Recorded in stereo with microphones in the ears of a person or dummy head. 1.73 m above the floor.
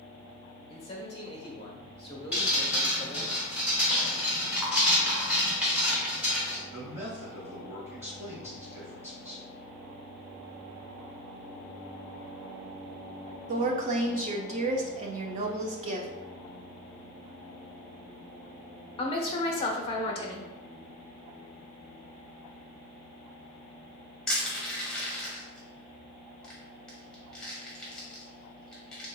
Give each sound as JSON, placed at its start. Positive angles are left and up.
{"t": 0.7, "sound": "a man speaking", "side_deg": 35, "distance_m": 1.0}
{"t": 2.3, "sound": "dripping", "side_deg": -5, "distance_m": 1.0}
{"t": 6.7, "sound": "a man speaking", "side_deg": -10, "distance_m": 1.9}
{"t": 13.5, "sound": "a woman speaking", "side_deg": -40, "distance_m": 0.5}
{"t": 19.0, "sound": "a woman speaking", "side_deg": 35, "distance_m": 0.7}
{"t": 24.3, "sound": "crushing", "side_deg": 5, "distance_m": 1.1}